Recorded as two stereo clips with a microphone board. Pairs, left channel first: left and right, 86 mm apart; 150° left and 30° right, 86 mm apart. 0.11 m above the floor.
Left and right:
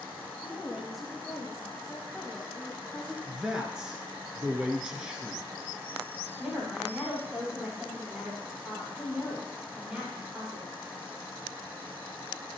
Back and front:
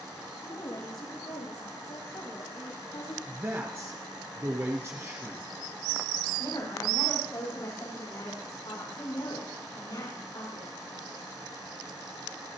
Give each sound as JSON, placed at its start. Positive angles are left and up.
{"t": 0.4, "sound": "a woman speaking", "azimuth_deg": -175, "distance_m": 4.0}
{"t": 3.3, "sound": "a man speaking", "azimuth_deg": -20, "distance_m": 1.5}
{"t": 6.4, "sound": "a woman speaking", "azimuth_deg": -170, "distance_m": 8.5}